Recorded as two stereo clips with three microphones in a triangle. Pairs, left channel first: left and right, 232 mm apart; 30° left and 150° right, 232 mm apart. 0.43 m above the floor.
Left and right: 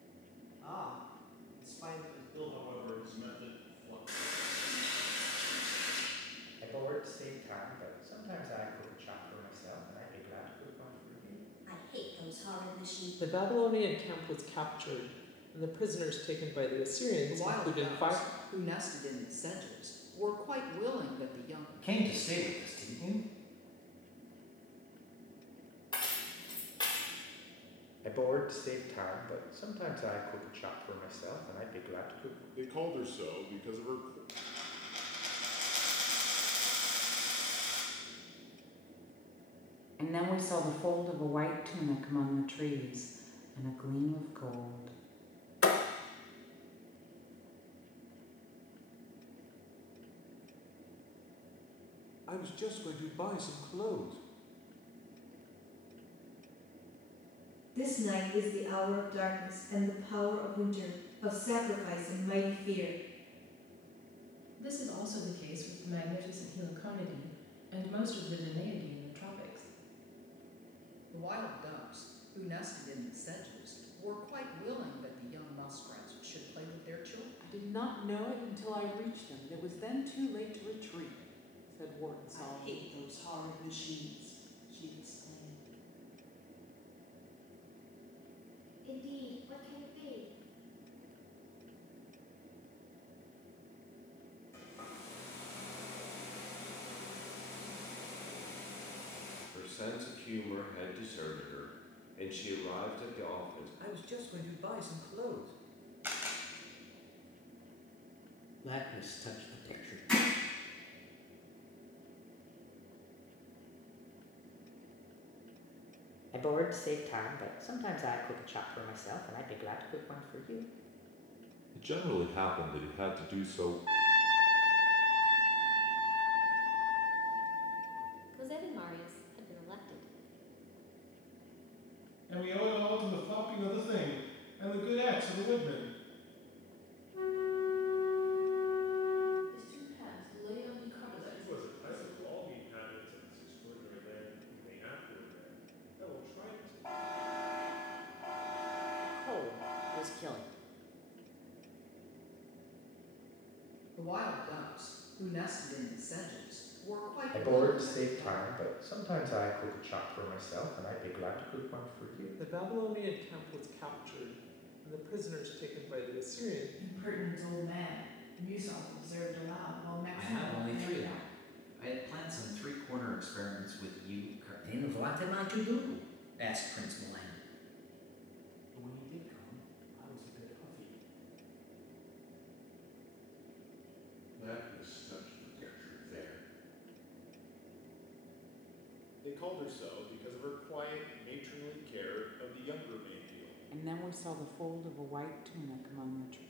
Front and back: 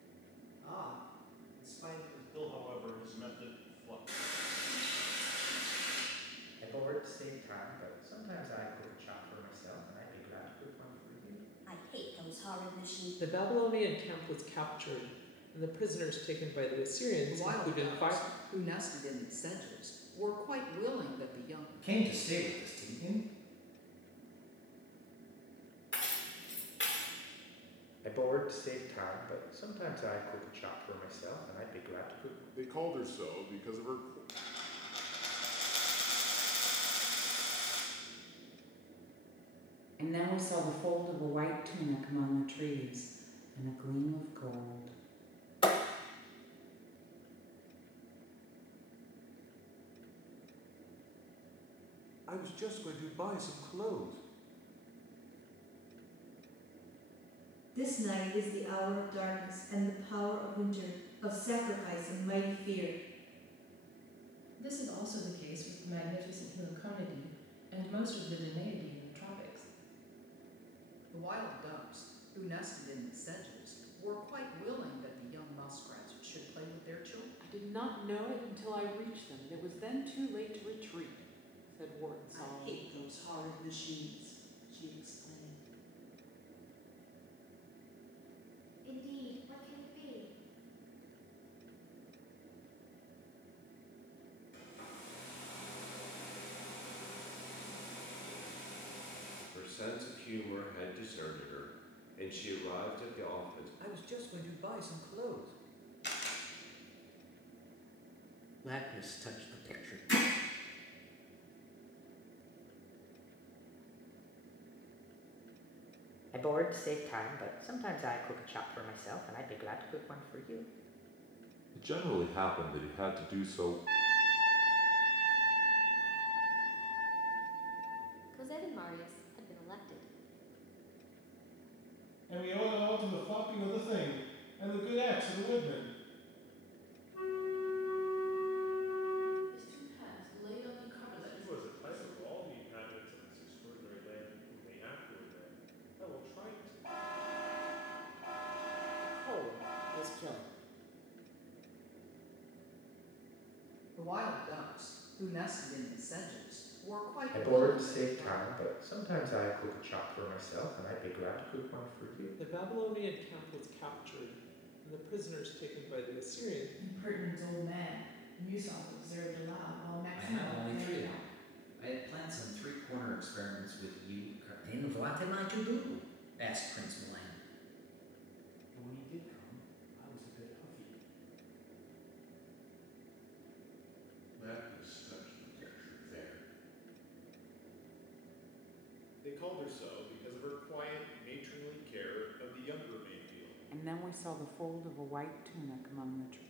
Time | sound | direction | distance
0.6 | a man speaking | straight behind | 4 m
2.3 | a man speaking | 65° right | 2.5 m
4.1 | a running tap | 70° left | 3.5 m
6.6 | a man speaking | 140° right | 2 m
11.7 | a woman speaking | 50° right | 2.5 m
13.2 | a woman speaking | 40° left | 1.1 m
17.3 | a woman speaking | 130° right | 1.2 m
21.8 | a man speaking | 175° left | 2.5 m
25.9 | keys jangling | 25° left | 1.1 m
28.0 | a man speaking | 55° left | 1.2 m
32.5 | a man speaking | 90° right | 0.9 m
34.3 | a dropped coin | 35° right | 1.3 m
40.0 | a woman speaking | 175° left | 1.3 m
45.6 | a thud | 95° left | 0.8 m
52.3 | a man speaking | 145° left | 1.1 m
57.8 | a woman speaking | 150° right | 4.5 m
64.6 | a woman speaking | 115° right | 2 m
71.1 | a woman speaking | 130° right | 1.5 m
77.4 | a woman speaking | 140° left | 1.0 m
82.3 | a woman speaking | 30° left | 2.5 m
88.8 | a woman speaking | 110° right | 3.5 m
94.5 | a hair dryer | 15° left | 2.5 m
99.5 | a man speaking | 50° left | 1.5 m
103.8 | a man speaking | 115° right | 1.2 m
106.0 | a camera shutter | 10° right | 1.2 m
108.6 | a man speaking | 120° left | 1.2 m
110.1 | hammering | 5° left | 3 m
116.3 | a man speaking | 105° left | 0.8 m
121.8 | a man speaking | 95° right | 0.8 m
123.9 | a trumpet | 150° right | 1.1 m
128.3 | a woman speaking | 35° right | 1.0 m
132.3 | a man speaking | 85° left | 1.9 m
137.1 | a flute | 20° left | 0.6 m
139.5 | a woman speaking | 145° right | 4.5 m
141.1 | a man speaking | 85° left | 1.5 m
146.8 | a buzzer | 165° left | 2 m
149.0 | a woman speaking | 175° right | 1.0 m
154.0 | a woman speaking | 140° left | 2 m
157.3 | a man speaking | 25° left | 1.4 m
162.4 | a woman speaking | 20° right | 1.2 m
166.8 | a woman speaking | 110° right | 2.5 m
170.2 | a man speaking | 175° right | 3.5 m
174.6 | a man speaking | 125° right | 1.5 m
178.7 | a man speaking | 15° right | 3 m
184.4 | a man speaking | 140° right | 4.5 m
189.2 | a man speaking | 40° left | 1.4 m
193.7 | a woman speaking | 80° right | 0.7 m